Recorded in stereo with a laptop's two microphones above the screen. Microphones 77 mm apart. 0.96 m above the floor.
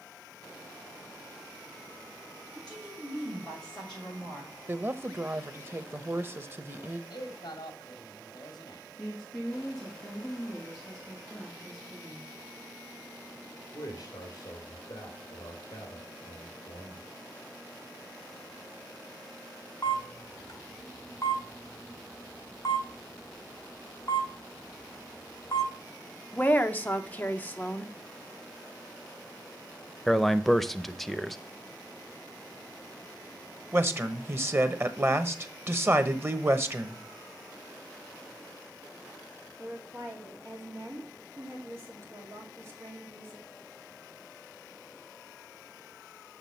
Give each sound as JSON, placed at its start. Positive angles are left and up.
{"t": 2.5, "sound": "a woman speaking", "side_deg": 10, "distance_m": 4.5}
{"t": 4.7, "sound": "a woman speaking", "side_deg": -25, "distance_m": 0.8}
{"t": 7.1, "sound": "a man speaking", "side_deg": 60, "distance_m": 2.0}
{"t": 9.0, "sound": "a woman speaking", "side_deg": 0, "distance_m": 5.5}
{"t": 13.7, "sound": "a man speaking", "side_deg": 50, "distance_m": 2.0}
{"t": 19.8, "sound": "a camera shutter", "side_deg": 45, "distance_m": 1.4}
{"t": 26.3, "sound": "a woman speaking", "side_deg": 20, "distance_m": 0.8}
{"t": 30.1, "sound": "a man speaking", "side_deg": 5, "distance_m": 0.7}
{"t": 33.7, "sound": "a man speaking", "side_deg": -30, "distance_m": 1.1}
{"t": 39.6, "sound": "a woman speaking", "side_deg": -40, "distance_m": 2.0}